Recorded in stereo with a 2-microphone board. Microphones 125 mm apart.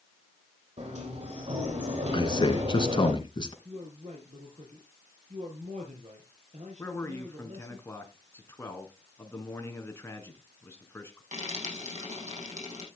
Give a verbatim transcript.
I say, just tell me. Just... You are right, little cricket. You are more than right. And I Where were you from ten o'clock to twelve of the morning of the tragedy? Was the first question.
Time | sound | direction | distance
0.8 | a sliding door | 60° right (ahead or behind) | 4 m
2.1 | a man speaking | 40° left (ahead or behind) | 2.5 m
3.6 | a man speaking | 70° right (ahead or behind) | 4 m
6.8 | a man speaking | 20° left (ahead or behind) | 2.5 m
11.3 | frying | 75° right (ahead or behind) | 6.5 m